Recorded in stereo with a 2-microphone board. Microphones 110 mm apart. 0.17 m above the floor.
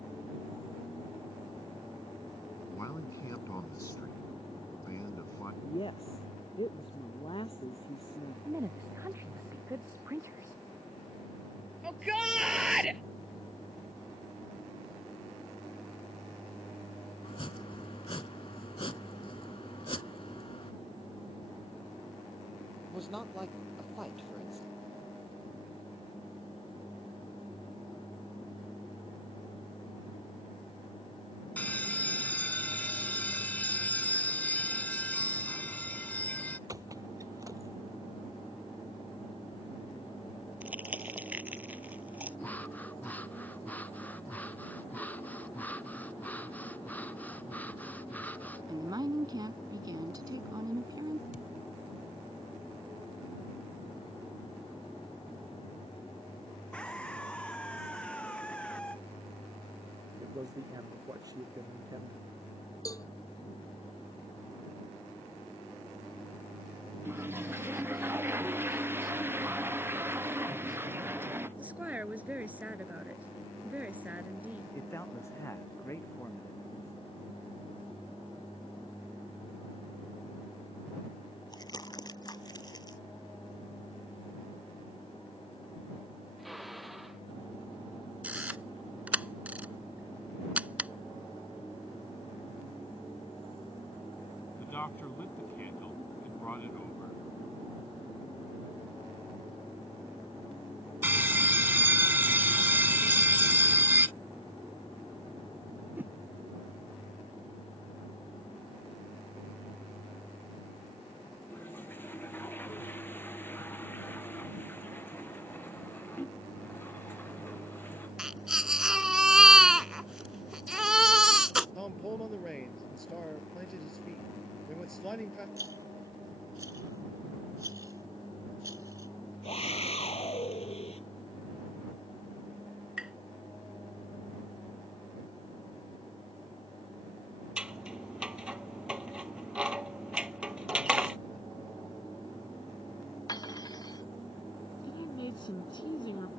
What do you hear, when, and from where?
2.7 s a man speaking: 30° left (ahead or behind)
5.6 s a woman speaking: 45° left (ahead or behind)
8.4 s a woman speaking: 20° right (ahead or behind)
11.8 s a shout: 5° right (ahead or behind)
17.2 s chopping: 50° left (ahead or behind)
22.9 s a man speaking: centre (ahead or behind)
31.6 s a bell: 15° left (ahead or behind)
36.7 s a squeak: 30° right (ahead or behind)
40.6 s crushing: 10° right (ahead or behind)
42.4 s breathing: 15° left (ahead or behind)
48.7 s a woman speaking: 35° right (ahead or behind)
51.3 s a thud: 55° left (ahead or behind)
56.7 s a scream: 10° left (ahead or behind)
60.2 s a man speaking: 30° right (ahead or behind)
62.9 s a cowbell: 30° left (ahead or behind)
67.0 s a toilet flushing: 20° right (ahead or behind)
71.6 s a woman speaking: 10° right (ahead or behind)
74.7 s a man speaking: 25° left (ahead or behind)
81.5 s crumpling: 35° left (ahead or behind)
86.4 s a drill: centre (ahead or behind)
88.2 s a camera shutter: 15° right (ahead or behind)
94.6 s a man speaking: 15° left (ahead or behind)
101.0 s a bell: 15° right (ahead or behind)
106.0 s a whoosh: 15° right (ahead or behind)
111.5 s a toilet flushing: 20° left (ahead or behind)
118.2 s a baby crying: 5° right (ahead or behind)
121.8 s a man speaking: 5° left (ahead or behind)
125.6 s a rattle: 30° right (ahead or behind)
129.4 s a scream: 60° left (ahead or behind)
133.0 s tapping: 5° right (ahead or behind)
137.6 s scissors: 10° right (ahead or behind)
143.3 s cutlery clinking: 35° left (ahead or behind)
144.8 s a woman speaking: 40° left (ahead or behind)